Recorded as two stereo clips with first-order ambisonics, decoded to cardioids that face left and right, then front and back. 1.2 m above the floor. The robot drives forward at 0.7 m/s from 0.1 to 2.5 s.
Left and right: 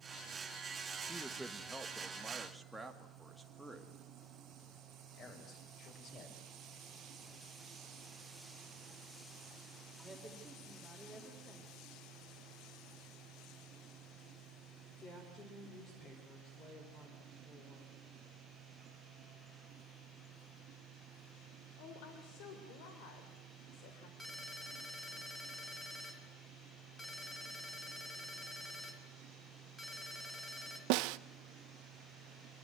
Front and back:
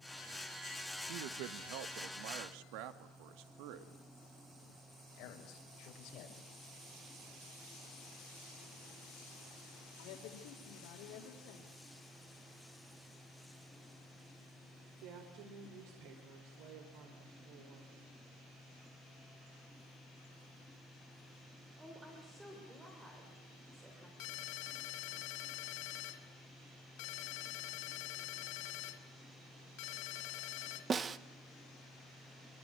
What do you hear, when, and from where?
1.1 s a man speaking: 175° right, 1.2 m; by 3.9 s straight behind, 2 m
5.2 s a man speaking: 35° left, 7 m
10.0 s a woman speaking: straight ahead, 3.5 m
15.0 s a woman speaking: 155° left, 4.5 m
21.8 s a woman speaking: 100° left, 3.5 m
24.2 s a ringtone: 15° left, 2.5 m
30.9 s a snare drum: 110° right, 0.7 m